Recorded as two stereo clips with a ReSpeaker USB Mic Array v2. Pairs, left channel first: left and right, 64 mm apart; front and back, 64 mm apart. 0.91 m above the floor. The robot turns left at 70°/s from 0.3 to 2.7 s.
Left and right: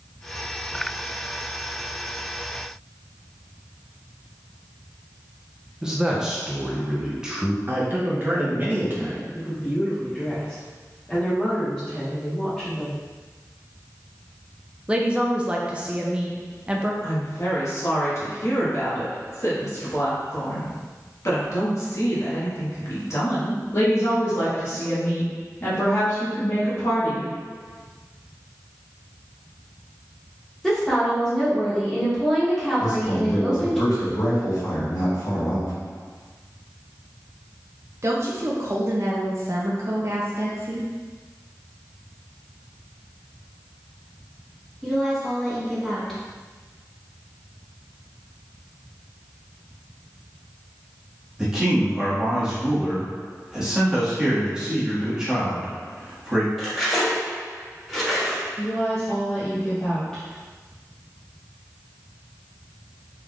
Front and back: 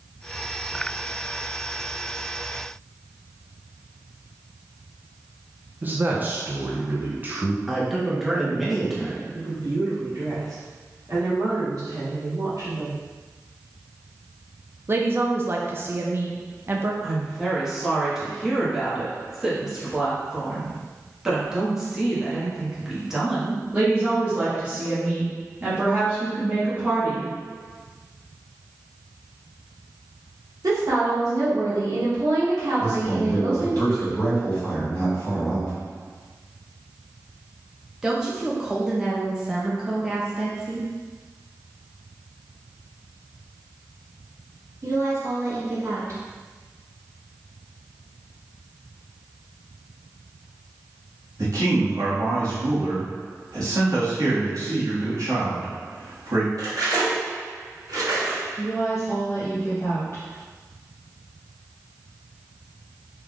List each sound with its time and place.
5.8 s a man speaking: 160° right, 0.6 m
7.7 s a man speaking: 90° right, 0.9 m
9.3 s a woman speaking: 165° left, 1.8 m
14.9 s a woman speaking: 155° right, 0.5 m
17.0 s a woman speaking: 100° left, 1.2 m
23.7 s a woman speaking: 125° left, 1.1 m
30.6 s a woman speaking: 175° left, 1.5 m
32.8 s a man speaking: 75° left, 1.7 m
38.0 s a woman speaking: 105° right, 0.5 m
44.8 s a woman speaking: 175° left, 1.1 m
51.4 s a man speaking: 170° right, 1.6 m
56.6 s cutlery clinking: straight behind, 1.6 m
58.6 s a woman speaking: 15° left, 0.8 m